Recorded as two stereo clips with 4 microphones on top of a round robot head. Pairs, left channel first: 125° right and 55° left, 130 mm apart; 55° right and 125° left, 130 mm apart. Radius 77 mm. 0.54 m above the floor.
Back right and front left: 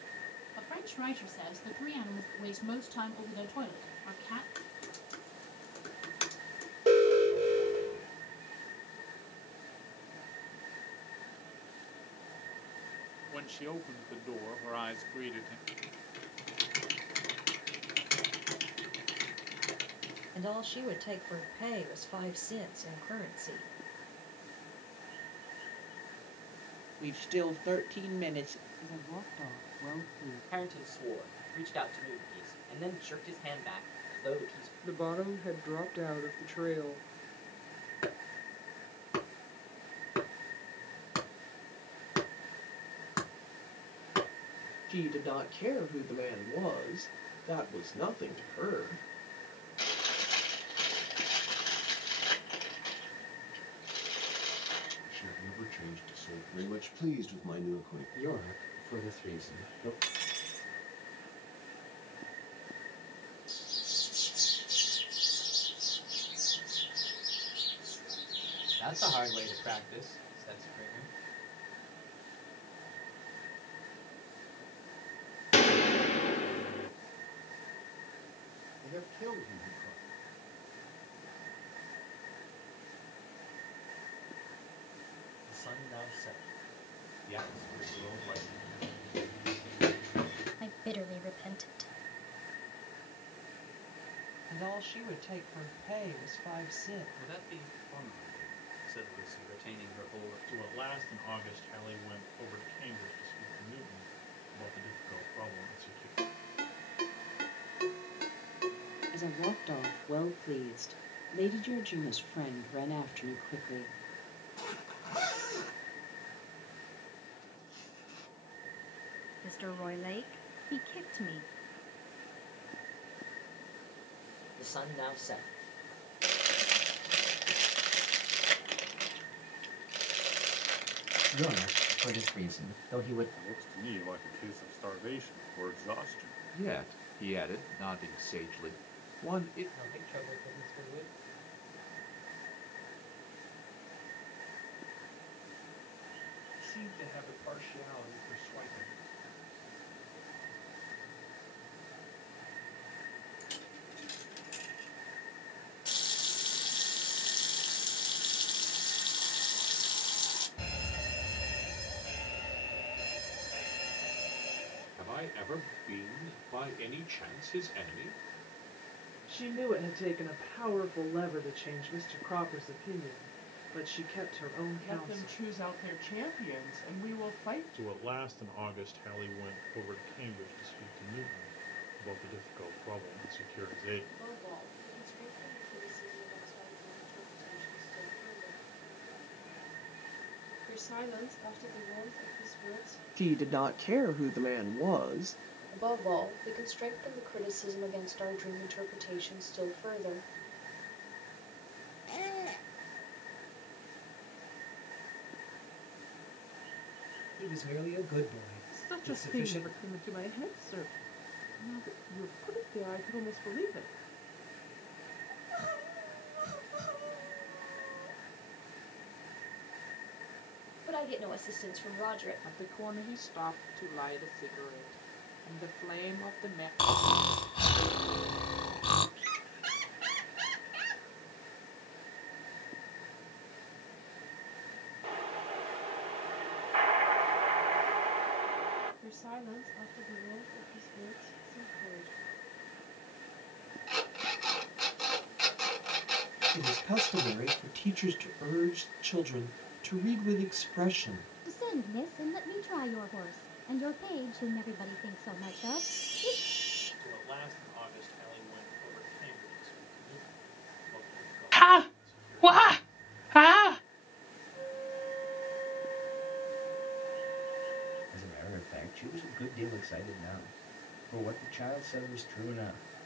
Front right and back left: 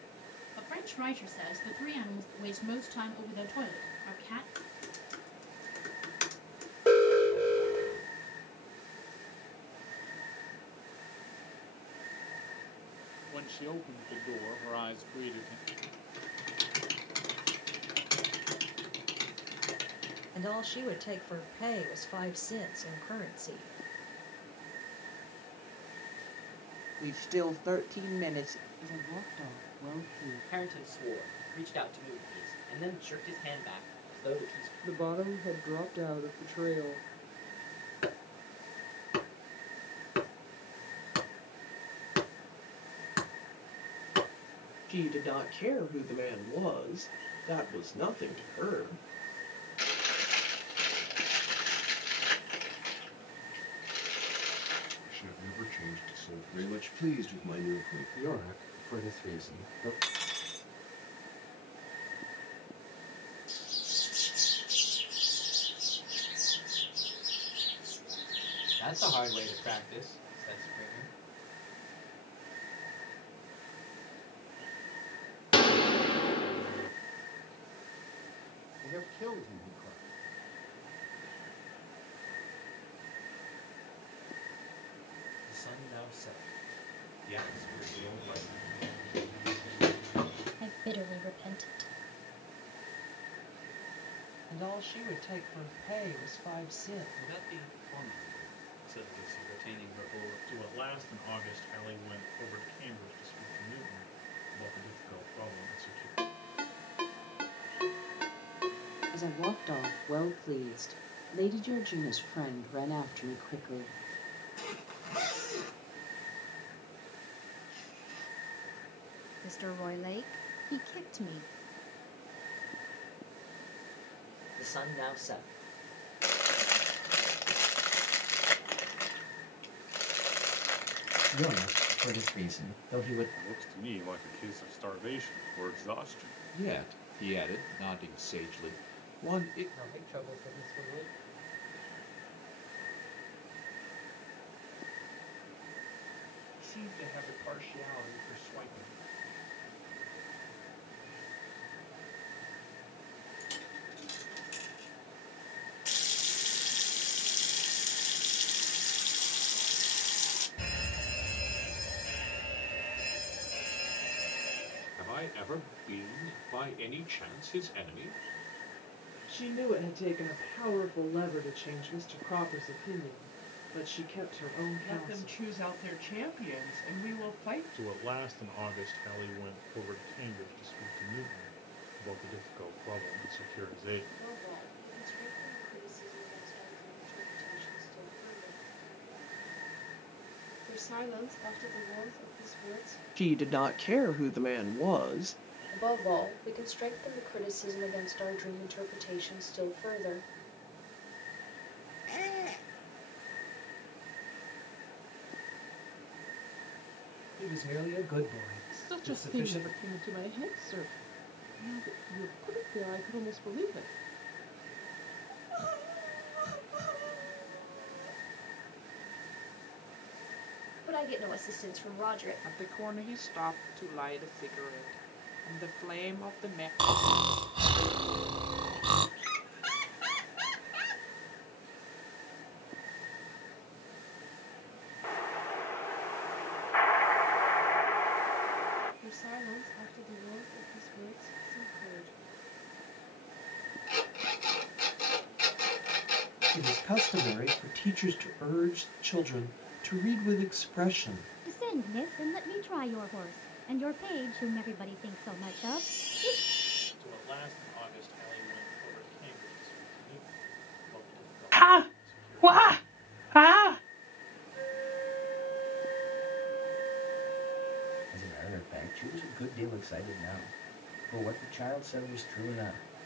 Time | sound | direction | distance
0.6 | a woman speaking | 70° right | 4.5 m
4.5 | typing on a keyboard | 80° right | 2 m
6.9 | an alarm | 20° left | 2.5 m
13.3 | a man speaking | 35° right | 1.1 m
15.7 | writing | 115° right | 2.0 m
20.4 | a woman speaking | 5° left | 2.5 m
27.0 | a woman speaking | 65° left | 1.1 m
28.8 | a woman speaking | 165° left | 1.1 m
30.5 | a man speaking | 40° right | 3 m
34.8 | a woman speaking | 145° left | 0.9 m
38.0 | chopping | 60° right | 3.5 m
44.9 | a woman speaking | 75° right | 2.5 m
49.8 | chewing | 70° right | 4 m
55.0 | a man speaking | 75° right | 4 m
56.5 | a man speaking | 65° right | 3.5 m
58.1 | a man speaking | 100° right | 2 m
60.0 | cutlery clinking | 40° left | 0.8 m
63.5 | a bird | 70° right | 2.5 m
68.8 | a man speaking | 10° right | 4 m
75.5 | a gunshot | 100° right | 1.4 m
78.8 | a man speaking | 30° left | 2 m
85.5 | a man speaking | 55° right | 4 m
87.4 | running footsteps | 60° right | 1.5 m
90.6 | a woman speaking | 150° left | 1.0 m
94.5 | a woman speaking | straight ahead | 4 m
97.2 | a man speaking | 40° right | 2.5 m
100.5 | a man speaking | 50° right | 3.5 m
106.2 | a ringtone | 45° left | 1.9 m
109.1 | a woman speaking | 105° right | 1.4 m
114.6 | a zipper | 65° right | 3.5 m
119.4 | a woman speaking | 70° right | 0.8 m
124.6 | a man speaking | 75° right | 3 m
126.2 | chewing | 20° left | 0.9 m
131.3 | a man speaking | 20° right | 3 m
133.4 | a man speaking | 25° left | 1.3 m
136.5 | a man speaking | 50° right | 1.4 m
139.7 | a man speaking | 65° left | 2 m
146.6 | a man speaking | 85° right | 3.5 m
153.4 | a dropped coin | 95° right | 3 m
155.8 | a running tap | 75° right | 1.2 m
160.6 | an alarm | 65° right | 4.5 m
165.0 | a man speaking | 10° right | 3.5 m
169.3 | a woman speaking | 30° right | 1.5 m
174.8 | a woman speaking | 65° right | 4 m
177.7 | a man speaking | 90° left | 1.2 m
184.1 | a woman speaking | 55° right | 4 m
190.7 | a woman speaking | 90° right | 3.5 m
193.2 | a woman speaking | 35° left | 0.7 m
195.7 | a woman speaking | straight ahead | 4 m
202.1 | a squeak | 80° right | 0.9 m
207.4 | a man speaking | 130° right | 2.5 m
208.7 | a woman speaking | 170° left | 0.8 m
215.3 | crying | 85° left | 1.3 m
220.9 | a woman speaking | 75° right | 3 m
222.4 | a woman speaking | 135° right | 1.3 m
226.8 | snoring | straight behind | 0.9 m
229.2 | a squeak | 20° left | 2.0 m
235.0 | an explosion | 15° left | 1.3 m
239.0 | a woman speaking | 20° right | 3.5 m
243.9 | an alarm clock | 40° right | 3 m
246.5 | a man speaking | 20° left | 3 m
251.4 | a woman speaking | 120° right | 0.7 m
255.4 | a chime | 40° right | 3.5 m
257.0 | a man speaking | straight ahead | 3.5 m
261.5 | a scream | 145° left | 0.9 m
264.5 | a flute | 80° right | 3.5 m
268.1 | a man speaking | 95° right | 3.5 m